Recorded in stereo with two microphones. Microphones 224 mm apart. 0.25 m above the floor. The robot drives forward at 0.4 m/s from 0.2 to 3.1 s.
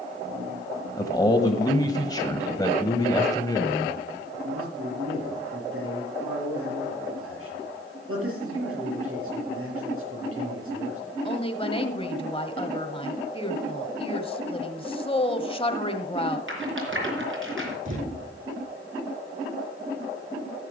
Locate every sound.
1.0 s a man speaking: 15° left (ahead or behind), 1.1 m
4.3 s a man speaking: 75° right (ahead or behind), 6 m
11.2 s a woman speaking: 25° left (ahead or behind), 1.0 m
16.5 s a rattle: 60° right (ahead or behind), 4 m
17.9 s a thud: 60° right (ahead or behind), 6 m